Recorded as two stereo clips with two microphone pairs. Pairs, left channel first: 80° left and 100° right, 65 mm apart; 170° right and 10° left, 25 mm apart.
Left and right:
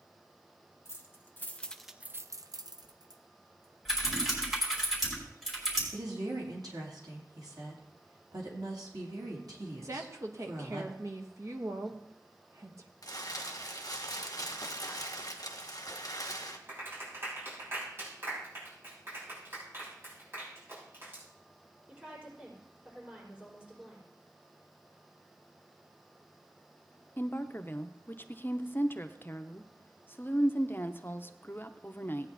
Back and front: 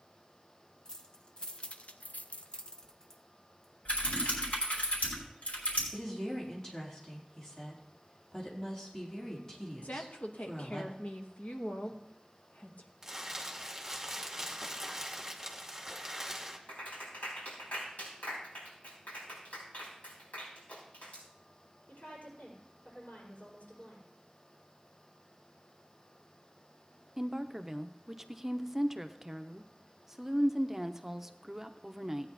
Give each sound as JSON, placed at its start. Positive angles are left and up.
{"t": 0.8, "sound": "keys jangling", "azimuth_deg": 130, "distance_m": 1.2}
{"t": 3.9, "sound": "typing on a keyboard", "azimuth_deg": 170, "distance_m": 3.0}
{"t": 5.9, "sound": "a woman speaking", "azimuth_deg": -100, "distance_m": 2.5}
{"t": 9.8, "sound": "a woman speaking", "azimuth_deg": -140, "distance_m": 1.2}
{"t": 13.0, "sound": "crumpling", "azimuth_deg": 90, "distance_m": 1.5}
{"t": 16.7, "sound": "a clap", "azimuth_deg": -155, "distance_m": 5.5}
{"t": 21.9, "sound": "a woman speaking", "azimuth_deg": -175, "distance_m": 5.0}
{"t": 27.2, "sound": "a woman speaking", "azimuth_deg": 70, "distance_m": 0.6}